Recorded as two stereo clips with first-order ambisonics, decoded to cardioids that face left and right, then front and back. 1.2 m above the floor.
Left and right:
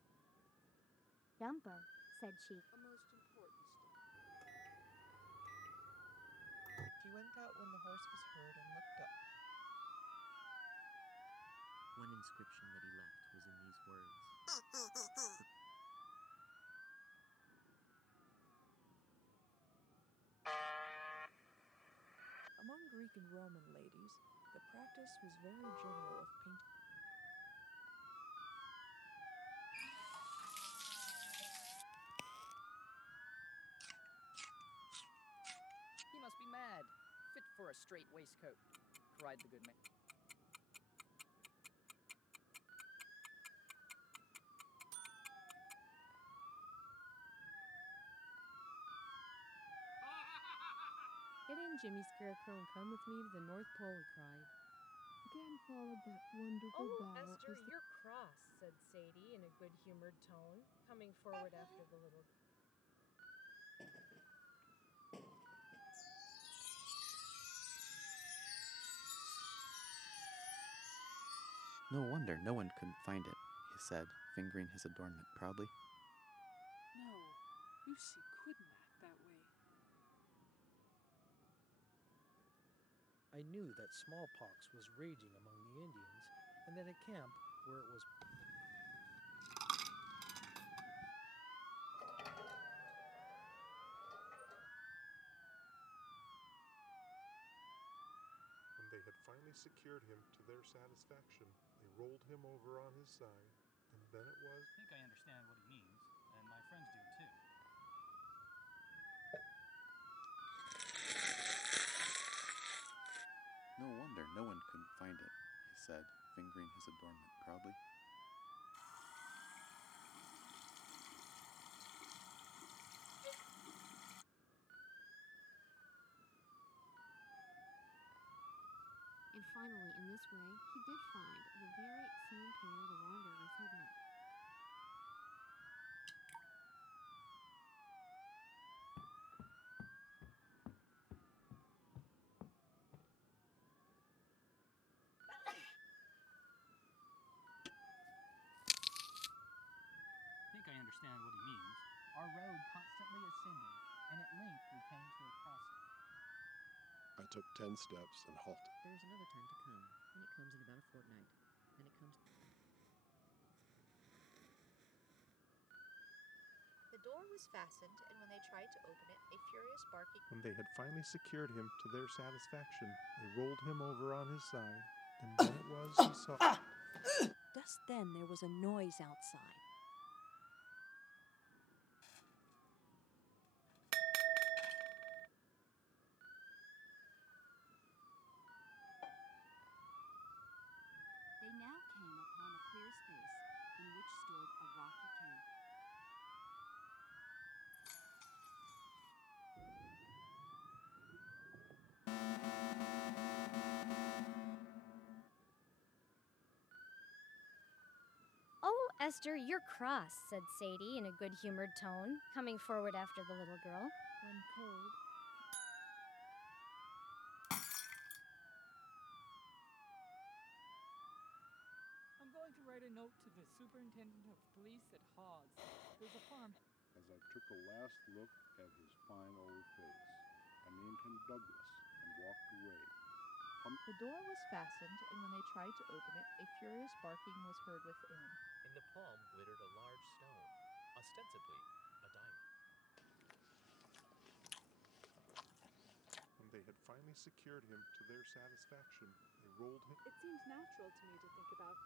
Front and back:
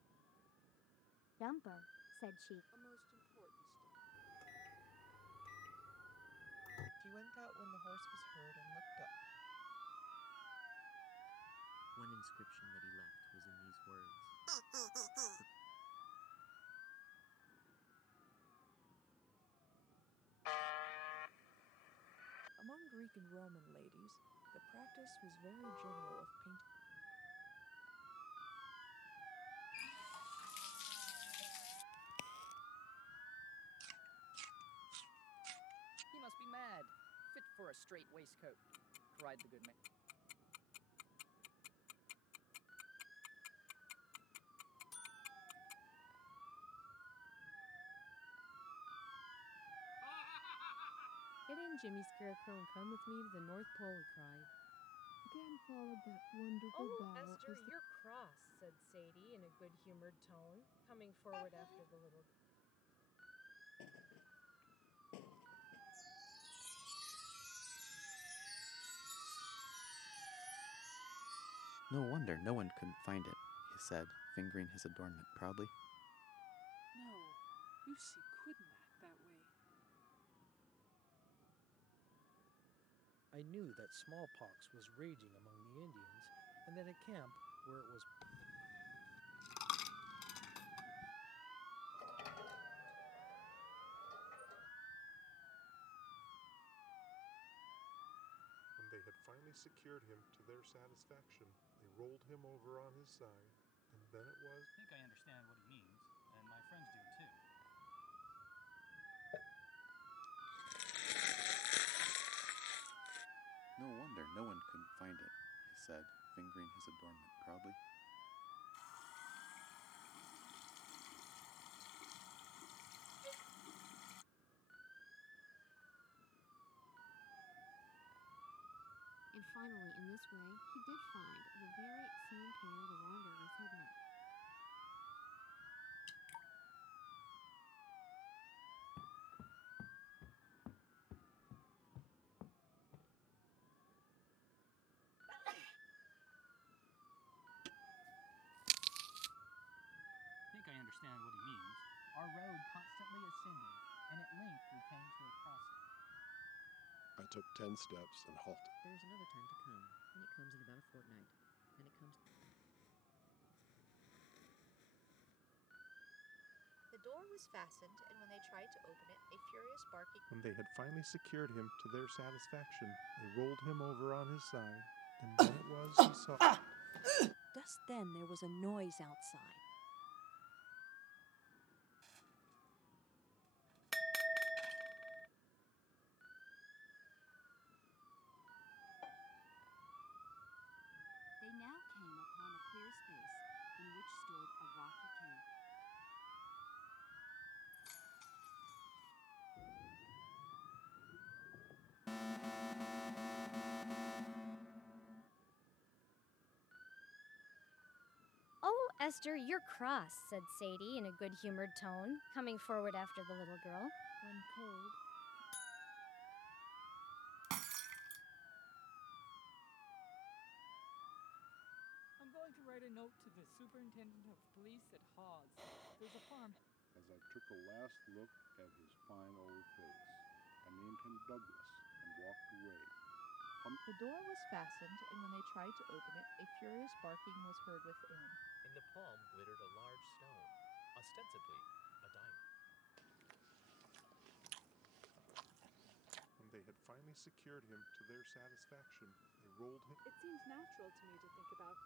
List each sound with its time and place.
1.4 s a woman speaking: 5° left
2.7 s a woman speaking: 95° left
4.1 s a microwave: 30° right
7.0 s a woman speaking: 105° right
12.0 s a man speaking: 75° right
14.5 s laughter: 155° left
20.4 s a buzzer: 5° left
22.6 s a woman speaking: 120° right
25.6 s a car horn: 65° left
29.7 s a running tap: straight ahead
31.9 s a crack: 15° left
33.8 s chewing: 170° right
36.1 s a man speaking: 145° left
38.7 s ticking: 5° left
44.9 s a buzzer: 75° right
50.0 s laughter: 20° left
51.5 s a woman speaking: 30° right
55.2 s a woman speaking: 20° left
56.7 s a woman speaking: 70° left
61.3 s a child speaking: 30° right
63.8 s a thud: 5° left
65.9 s a chime: 85° left
71.9 s a man speaking: 20° right
76.9 s a woman speaking: 105° left
83.3 s a man speaking: 170° right
88.2 s a dropped coin: 35° right
91.9 s a sliding door: 25° left
98.8 s a man speaking: 125° right
104.8 s a man speaking: 35° left
109.3 s crumpling: straight ahead
113.8 s a man speaking: 115° left
118.7 s a running tap: 40° left
123.2 s a violin: 110° left
129.3 s a woman speaking: 15° left
136.1 s dripping: 10° right
138.8 s footsteps: 60° left; by 143.2 s 40° left
145.3 s a sneeze: 170° left
147.7 s a crack: 155° left
150.5 s a man speaking: 125° left
152.1 s a man speaking: 20° right
157.2 s a man speaking: 35° right
158.8 s a man speaking: 50° right
162.3 s tearing paper: 30° right
166.9 s a woman speaking: 125° right
170.3 s a man speaking: 165° left
175.4 s a shout: 170° left
177.5 s a woman speaking: 100° left
182.0 s dishes clattering: 115° left
183.9 s a bell: 95° right
189.0 s a piano: 55° left
191.4 s a woman speaking: 45° right
197.7 s keys jangling: 55° left
199.6 s a splash: 50° right
202.1 s an alarm: 80° left
208.6 s a woman speaking: 35° left
214.2 s a woman speaking: 55° right
215.5 s a buzzer: 60° right
217.4 s breaking glass: 145° left
222.2 s a man speaking: 20° right
225.6 s breathing: 90° left
226.9 s a man speaking: 145° left
233.9 s a woman speaking: 175° left
238.6 s a man speaking: 50° right
243.0 s chewing: 160° left
246.4 s a man speaking: 100° right
250.1 s a woman speaking: 130° right